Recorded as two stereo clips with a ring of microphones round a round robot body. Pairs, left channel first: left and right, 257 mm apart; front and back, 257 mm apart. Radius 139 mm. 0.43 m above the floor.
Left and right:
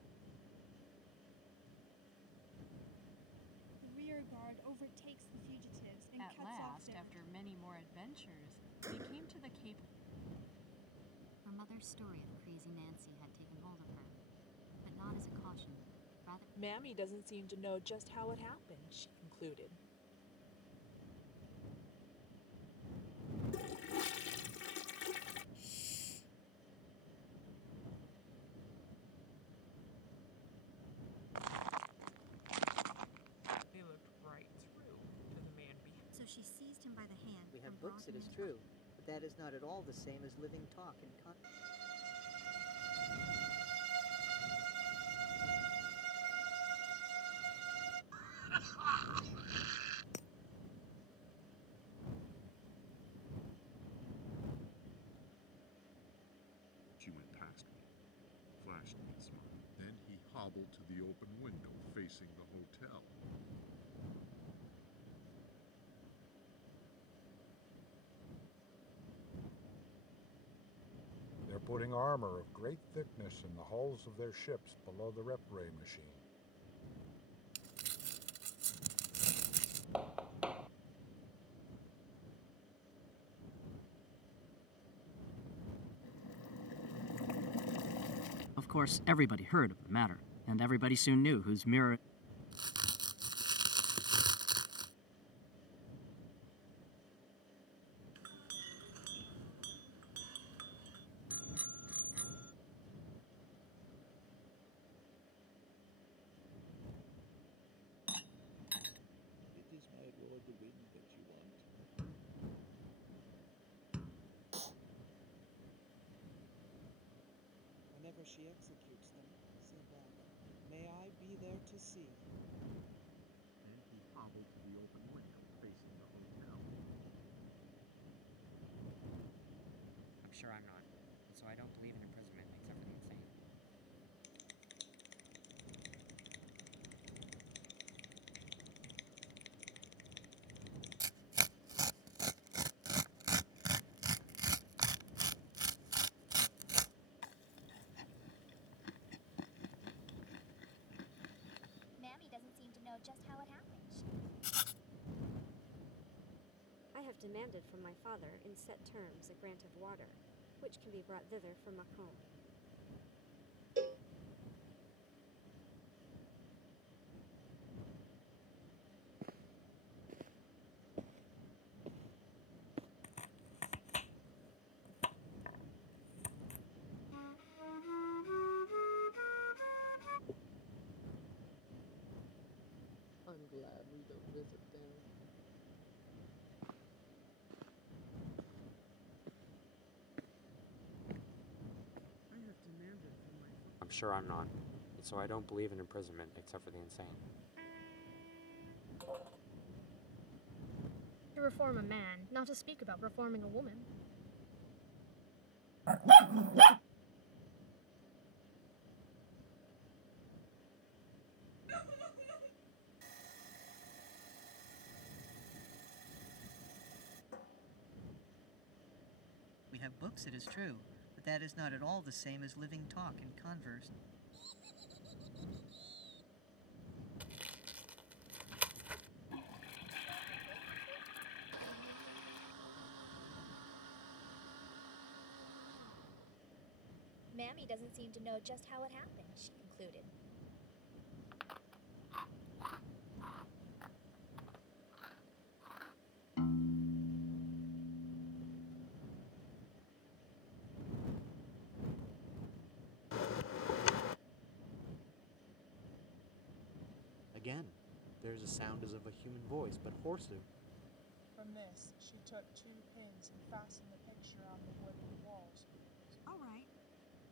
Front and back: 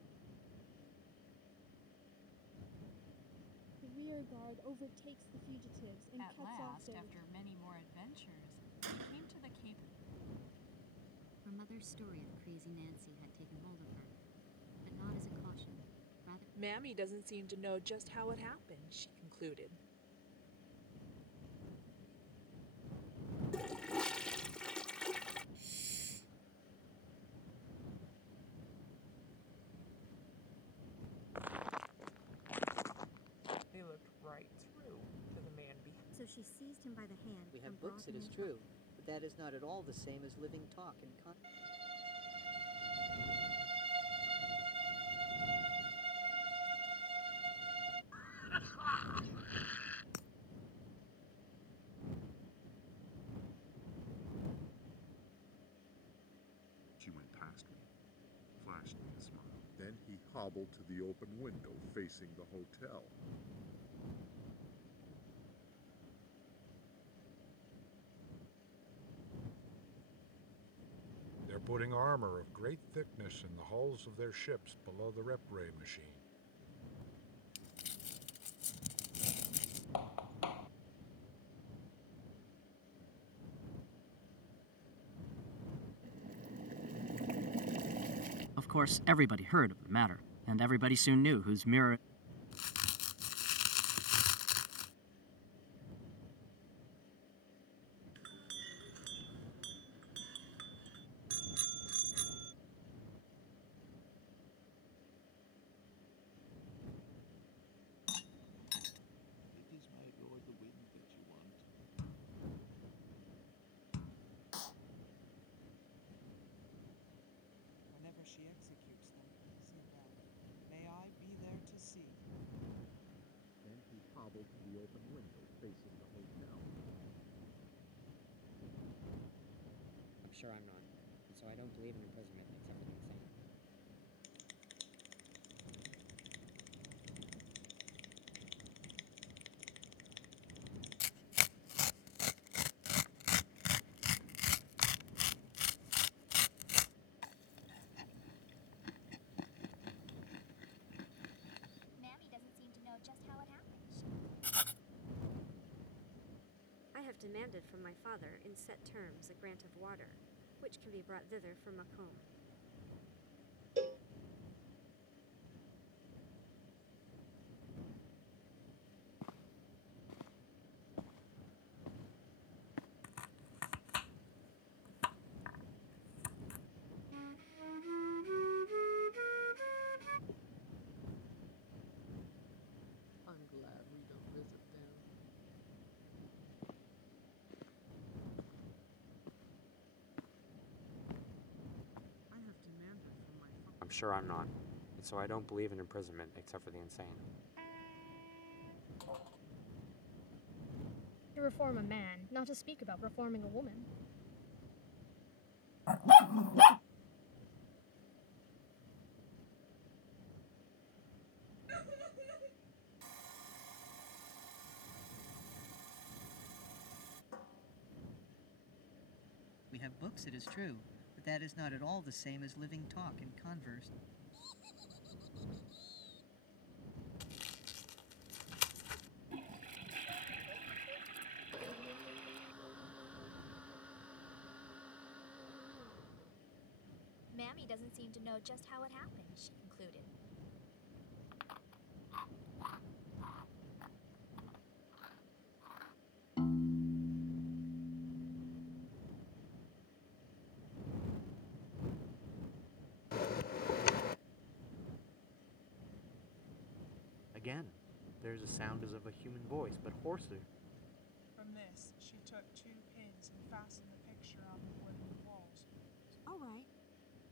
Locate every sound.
3.8 s a woman speaking: 105° right
6.2 s a woman speaking: 5° right
8.8 s a gunshot: 170° right
11.4 s a woman speaking: 125° right
16.6 s a woman speaking: 145° left
23.5 s a toilet flushing: 85° left
25.6 s a hiss: 130° left
31.4 s footsteps: 95° right; by 33.6 s 75° right
33.7 s a woman speaking: 75° left
36.1 s a woman speaking: 85° right
37.5 s a man speaking: 140° left
41.4 s a violin: 110° right
48.1 s a cough: 85° right
50.1 s breaking glass: 25° left
57.0 s a man speaking: 40° left
59.8 s a man speaking: 80° left
71.5 s a man speaking: 165° left
77.5 s crumpling: 65° right
80.0 s knocking: 5° right
86.0 s boiling: 120° left
88.6 s a man speaking: 140° left
92.5 s a crack: 15° right
98.2 s a clink: 130° right
101.3 s a bicycle bell: 175° right
108.1 s a rattle: 5° right
109.5 s a man speaking: 35° right
112.0 s a thud: 5° right
114.5 s a clap: 25° right
117.9 s a woman speaking: 25° right
123.6 s a man speaking: 75° right
130.2 s a man speaking: 110° right
134.2 s a finger snap: 40° left
141.0 s tearing paper: 15° right
147.2 s chewing: 45° left
152.0 s a woman speaking: straight ahead
154.4 s writing: 80° left
156.9 s a woman speaking: 150° right
163.8 s a cowbell: 135° right
169.2 s footsteps: 35° right; by 172.9 s 20° right
173.0 s chopping: 25° left
177.1 s a flute: 125° left
180.3 s a dropped coin: 5° left
183.3 s a woman speaking: 15° left
186.6 s footsteps: 70° right; by 192.1 s 35° right
192.3 s a woman speaking: 155° right
193.8 s a man speaking: 50° left
197.6 s a trumpet: 145° right
199.0 s dishes clattering: 5° right
201.4 s a woman speaking: 55° right
205.9 s a dog barking: 45° right
211.7 s a scream: 120° right
213.0 s sawing: 150° right
217.3 s a cupboard door: 40° left
219.7 s a man speaking: 55° right
224.3 s laughter: 45° right
227.2 s sawing: 5° right
229.3 s a toilet flushing: 115° left
231.5 s a blender: 95° right
237.3 s a woman speaking: 35° right
241.3 s chewing: straight ahead
246.4 s a piano: 70° left
253.1 s a bell: 55° left
257.3 s a man speaking: 110° right
261.4 s a woman speaking: 20° right
266.3 s a woman speaking: 70° left